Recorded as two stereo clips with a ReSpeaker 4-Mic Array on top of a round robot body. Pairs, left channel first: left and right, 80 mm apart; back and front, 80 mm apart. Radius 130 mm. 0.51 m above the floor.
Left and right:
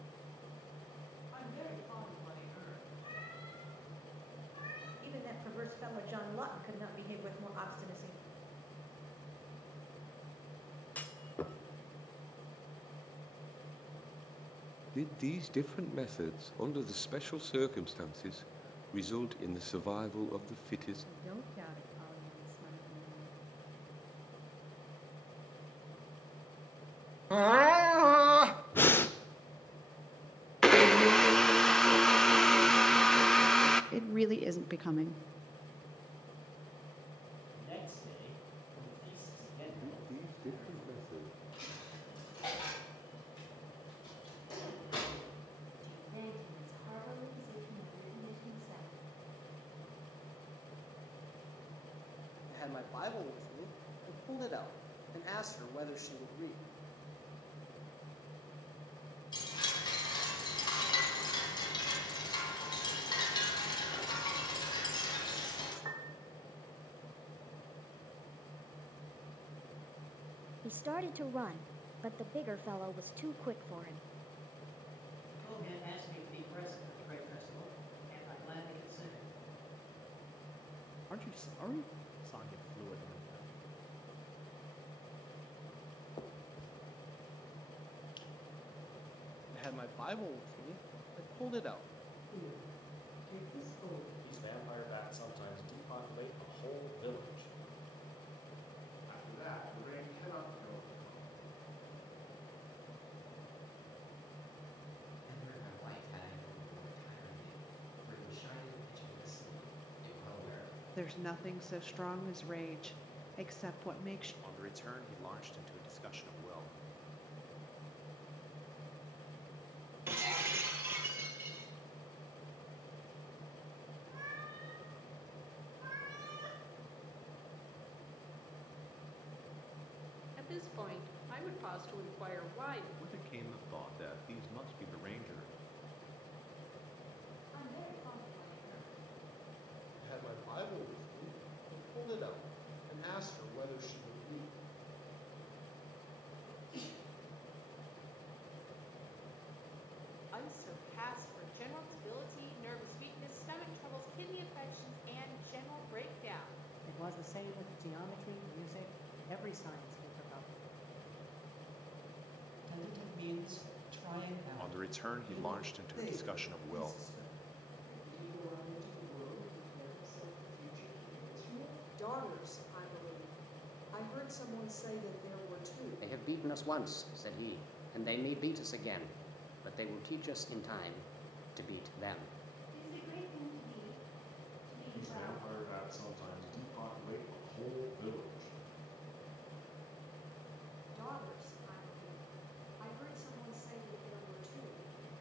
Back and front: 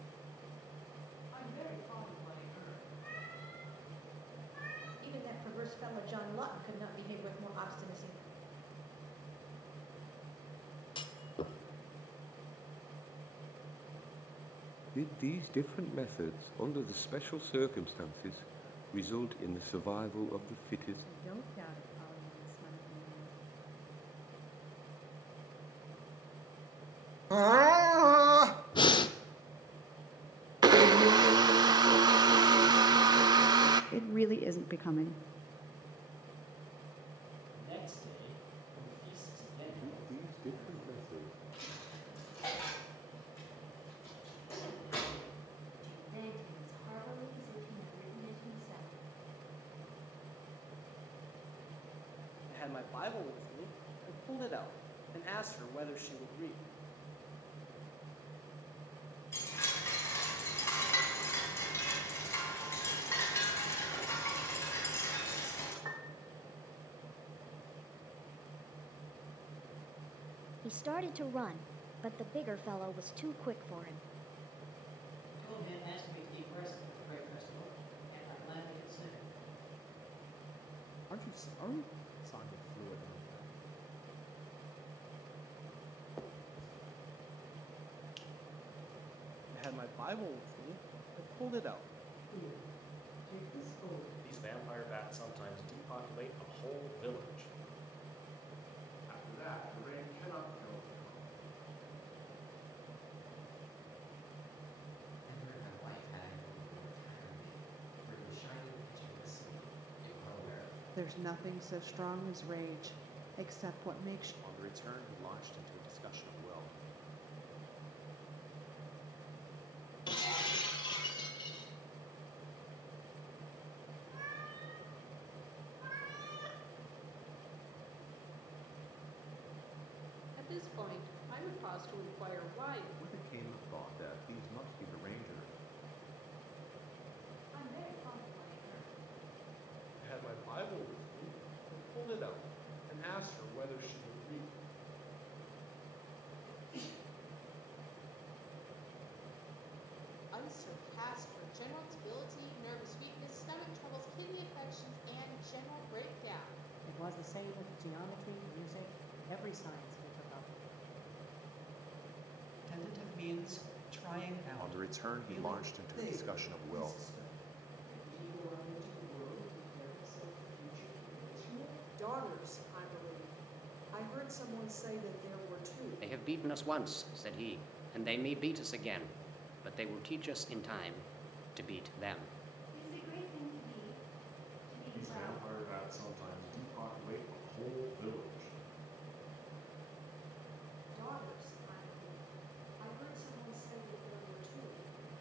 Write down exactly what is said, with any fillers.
I'm very fond of my bird. Even that perverse fellow John Lawton could not behave with more obstinacy. These different methods, under the special circumstances, result in the survival of the fittest. I don't doubt it, Pollyanna, smiled the man. It really isn't becoming. The next day, when the feast is again held, these different methods. She thanked him as heartily as if he had written it himself. I had my Bible with me and pulled it out and asked her whether she would read. He started to run, but the bigger fellow was too quick for him. The Kohen asked me to be present at the great festival, and I gladly consented. Aren't you sorry? Sonia flew at her and laughed. I had my Bible with me. I pulled it out. Here, take this oath. These vampire bats sometimes depopulate a whole village. After that, the rain cannot fail to come. I heard my wife had an overboard tire leak, for he was shining the kitchen whistling, being well aware of that. There's nothing so strong as rage, except what makes... On the return, he launched into a discussion of Will. At this point, I would pause to inquire why. With it came the thought that these must be the Rangers. I'm very fond of my bird. I had my Bible with me and pulled it out and asked her whether she would read. Unsurpassed for general debility, nervous weakness, stomach troubles, kidney infections, and general breakdown. It was the same with geometry, music, every science he took up. Talented means trying out. On the return, he launched into a discussion of Will. Did he go out into the world to prepare himself for future King of Israel? Daughters, I believe. I heard someone say that there were two. They have beaten us once, said he, and they may beat us again, but they will teach us in time to beat them. It is a great thing to be. To be These well. Vampire bats sometimes depopulate a whole village. Daughters, I believe. I heard someone say that there were two.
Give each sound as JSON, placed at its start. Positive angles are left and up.
{"t": 1.3, "sound": "a woman speaking", "azimuth_deg": 135, "distance_m": 6.5}
{"t": 3.0, "sound": "a cat meowing", "azimuth_deg": 105, "distance_m": 5.0}
{"t": 5.0, "sound": "a woman speaking", "azimuth_deg": -30, "distance_m": 3.0}
{"t": 10.9, "sound": "a clunk", "azimuth_deg": 160, "distance_m": 0.6}
{"t": 14.9, "sound": "a man speaking", "azimuth_deg": 165, "distance_m": 0.7}
{"t": 21.1, "sound": "a woman speaking", "azimuth_deg": -135, "distance_m": 1.2}
{"t": 27.3, "sound": "crying", "azimuth_deg": -20, "distance_m": 0.7}
{"t": 28.7, "sound": "breathing", "azimuth_deg": 155, "distance_m": 0.5}
{"t": 30.6, "sound": "a blender", "azimuth_deg": 5, "distance_m": 0.9}
{"t": 33.9, "sound": "a woman speaking", "azimuth_deg": -175, "distance_m": 0.7}
{"t": 37.6, "sound": "a man speaking", "azimuth_deg": 25, "distance_m": 5.5}
{"t": 39.8, "sound": "a man speaking", "azimuth_deg": -40, "distance_m": 1.7}
{"t": 41.5, "sound": "a dropped coin", "azimuth_deg": 120, "distance_m": 9.0}
{"t": 45.8, "sound": "a woman speaking", "azimuth_deg": -40, "distance_m": 5.5}
{"t": 52.5, "sound": "a man speaking", "azimuth_deg": 125, "distance_m": 2.0}
{"t": 59.3, "sound": "a chime", "azimuth_deg": 120, "distance_m": 3.0}
{"t": 65.8, "sound": "a piano", "azimuth_deg": -45, "distance_m": 2.5}
{"t": 70.6, "sound": "a woman speaking", "azimuth_deg": -55, "distance_m": 0.7}
{"t": 75.3, "sound": "a man speaking", "azimuth_deg": 155, "distance_m": 7.5}
{"t": 81.1, "sound": "a man speaking", "azimuth_deg": 165, "distance_m": 0.9}
{"t": 86.2, "sound": "a finger snap", "azimuth_deg": 90, "distance_m": 1.4}
{"t": 89.5, "sound": "a man speaking", "azimuth_deg": 20, "distance_m": 1.0}
{"t": 92.3, "sound": "a woman speaking", "azimuth_deg": 135, "distance_m": 9.0}
{"t": 94.2, "sound": "a man speaking", "azimuth_deg": 100, "distance_m": 3.0}
{"t": 99.1, "sound": "a man speaking", "azimuth_deg": 115, "distance_m": 6.5}
{"t": 105.3, "sound": "a man speaking", "azimuth_deg": 130, "distance_m": 5.5}
{"t": 111.0, "sound": "a woman speaking", "azimuth_deg": 10, "distance_m": 0.9}
{"t": 114.4, "sound": "a man speaking", "azimuth_deg": 0, "distance_m": 1.6}
{"t": 120.1, "sound": "breaking glass", "azimuth_deg": -155, "distance_m": 1.6}
{"t": 124.1, "sound": "a cat meowing", "azimuth_deg": -40, "distance_m": 3.0}
{"t": 130.4, "sound": "a woman speaking", "azimuth_deg": -10, "distance_m": 3.0}
{"t": 133.0, "sound": "a man speaking", "azimuth_deg": 165, "distance_m": 1.7}
{"t": 137.5, "sound": "a woman speaking", "azimuth_deg": 50, "distance_m": 5.0}
{"t": 140.0, "sound": "a man speaking", "azimuth_deg": 115, "distance_m": 3.0}
{"t": 146.4, "sound": "a sneeze", "azimuth_deg": 115, "distance_m": 8.0}
{"t": 150.3, "sound": "a woman speaking", "azimuth_deg": 150, "distance_m": 2.5}
{"t": 156.9, "sound": "a man speaking", "azimuth_deg": 140, "distance_m": 1.1}
{"t": 162.7, "sound": "a man speaking", "azimuth_deg": -80, "distance_m": 3.5}
{"t": 164.6, "sound": "a man speaking", "azimuth_deg": 5, "distance_m": 1.2}
{"t": 165.9, "sound": "a man speaking", "azimuth_deg": 40, "distance_m": 4.0}
{"t": 168.1, "sound": "a woman speaking", "azimuth_deg": -45, "distance_m": 6.0}
{"t": 172.0, "sound": "a woman speaking", "azimuth_deg": 50, "distance_m": 2.5}
{"t": 176.0, "sound": "a man speaking", "azimuth_deg": 85, "distance_m": 1.5}
{"t": 182.7, "sound": "a woman speaking", "azimuth_deg": 120, "distance_m": 9.0}
{"t": 184.9, "sound": "a man speaking", "azimuth_deg": 55, "distance_m": 5.0}
{"t": 190.9, "sound": "a woman speaking", "azimuth_deg": -10, "distance_m": 5.0}